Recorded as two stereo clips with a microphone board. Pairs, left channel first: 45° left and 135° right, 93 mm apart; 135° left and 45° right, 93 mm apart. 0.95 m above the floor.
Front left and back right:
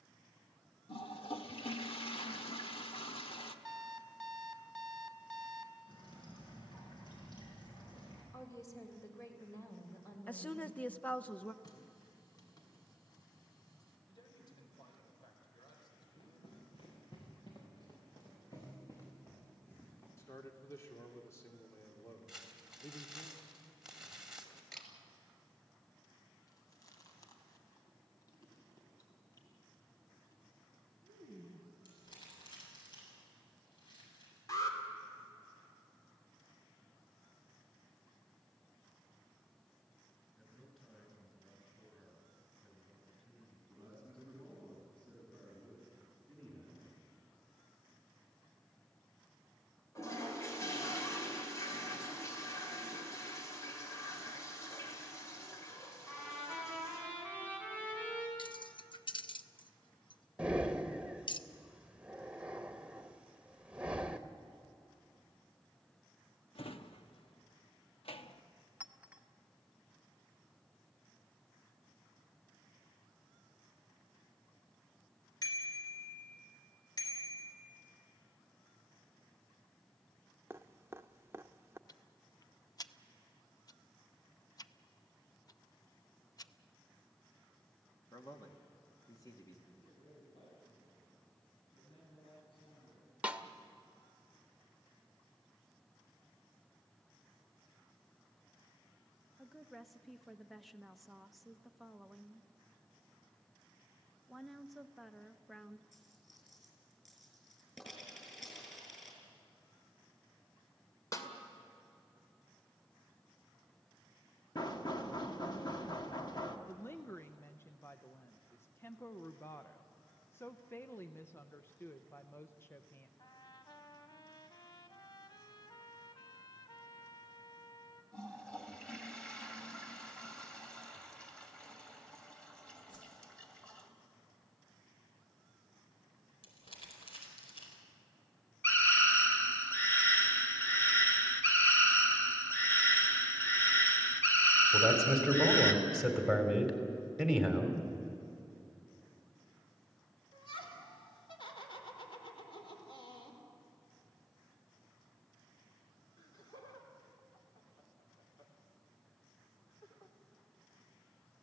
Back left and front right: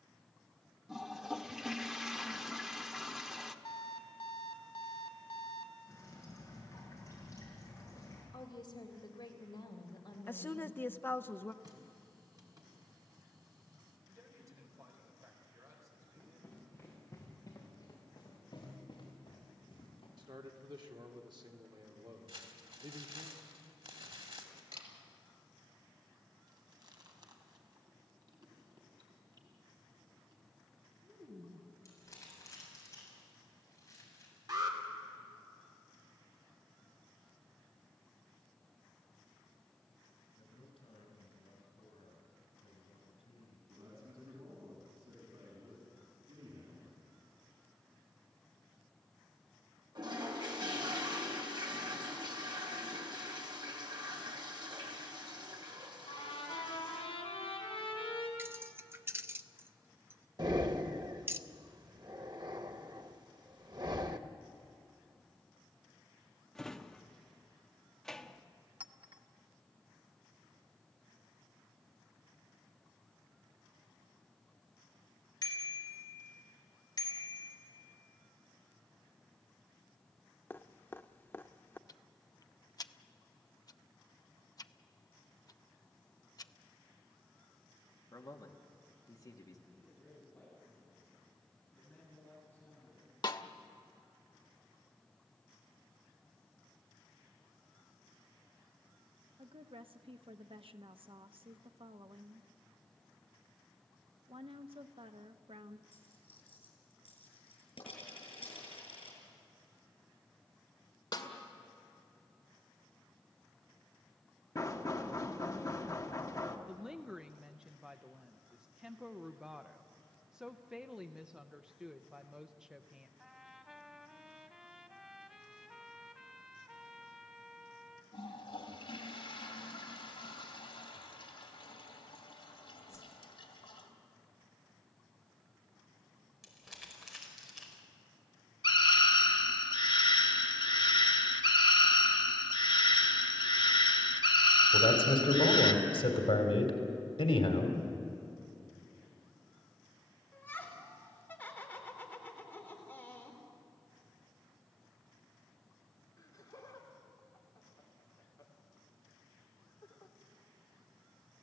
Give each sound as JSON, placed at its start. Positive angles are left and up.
{"t": 0.9, "sound": "a toilet flushing", "azimuth_deg": 40, "distance_m": 1.1}
{"t": 3.6, "sound": "an alarm clock", "azimuth_deg": 130, "distance_m": 2.0}
{"t": 5.9, "sound": "dripping", "azimuth_deg": 80, "distance_m": 7.0}
{"t": 8.3, "sound": "a woman speaking", "azimuth_deg": 100, "distance_m": 3.5}
{"t": 10.3, "sound": "a woman speaking", "azimuth_deg": 100, "distance_m": 0.6}
{"t": 11.6, "sound": "a running tap", "azimuth_deg": 0, "distance_m": 2.5}
{"t": 14.1, "sound": "a man speaking", "azimuth_deg": 5, "distance_m": 4.5}
{"t": 16.0, "sound": "running footsteps", "azimuth_deg": 60, "distance_m": 6.0}
{"t": 20.2, "sound": "a man speaking", "azimuth_deg": -15, "distance_m": 2.5}
{"t": 22.3, "sound": "crumpling", "azimuth_deg": -50, "distance_m": 3.0}
{"t": 24.7, "sound": "a camera shutter", "azimuth_deg": -40, "distance_m": 3.0}
{"t": 26.5, "sound": "chewing", "azimuth_deg": -5, "distance_m": 3.0}
{"t": 31.9, "sound": "crumpling", "azimuth_deg": 80, "distance_m": 7.0}
{"t": 34.5, "sound": "an alarm", "azimuth_deg": -5, "distance_m": 3.0}
{"t": 40.4, "sound": "a man speaking", "azimuth_deg": 130, "distance_m": 6.5}
{"t": 43.7, "sound": "a man speaking", "azimuth_deg": -30, "distance_m": 6.0}
{"t": 50.0, "sound": "a toilet flushing", "azimuth_deg": -10, "distance_m": 3.5}
{"t": 56.1, "sound": "a trumpet", "azimuth_deg": 120, "distance_m": 5.5}
{"t": 58.4, "sound": "keys jangling", "azimuth_deg": 20, "distance_m": 0.7}
{"t": 60.4, "sound": "breathing", "azimuth_deg": -60, "distance_m": 1.0}
{"t": 66.5, "sound": "a drawer", "azimuth_deg": 50, "distance_m": 0.9}
{"t": 68.8, "sound": "a clink", "azimuth_deg": -60, "distance_m": 0.9}
{"t": 75.4, "sound": "a bicycle bell", "azimuth_deg": 90, "distance_m": 3.5}
{"t": 80.5, "sound": "dripping", "azimuth_deg": -175, "distance_m": 0.6}
{"t": 81.9, "sound": "ticking", "azimuth_deg": 90, "distance_m": 0.6}
{"t": 88.1, "sound": "a man speaking", "azimuth_deg": 95, "distance_m": 1.8}
{"t": 89.7, "sound": "a man speaking", "azimuth_deg": 60, "distance_m": 7.5}
{"t": 93.2, "sound": "a snare drum", "azimuth_deg": 150, "distance_m": 0.9}
{"t": 99.4, "sound": "a woman speaking", "azimuth_deg": -45, "distance_m": 0.9}
{"t": 105.9, "sound": "a dropped coin", "azimuth_deg": 130, "distance_m": 7.0}
{"t": 111.1, "sound": "a snare drum", "azimuth_deg": 100, "distance_m": 2.0}
{"t": 114.5, "sound": "knocking", "azimuth_deg": 85, "distance_m": 1.4}
{"t": 116.7, "sound": "a woman speaking", "azimuth_deg": 30, "distance_m": 0.7}
{"t": 123.2, "sound": "a trumpet", "azimuth_deg": 35, "distance_m": 1.1}
{"t": 128.1, "sound": "a toilet flushing", "azimuth_deg": 125, "distance_m": 2.5}
{"t": 132.9, "sound": "a whoosh", "azimuth_deg": 80, "distance_m": 3.0}
{"t": 136.4, "sound": "crumpling", "azimuth_deg": 40, "distance_m": 5.0}
{"t": 138.6, "sound": "a scream", "azimuth_deg": 110, "distance_m": 3.0}
{"t": 144.7, "sound": "a man speaking", "azimuth_deg": 135, "distance_m": 3.0}
{"t": 150.3, "sound": "laughter", "azimuth_deg": 65, "distance_m": 3.5}
{"t": 156.2, "sound": "laughter", "azimuth_deg": 90, "distance_m": 3.5}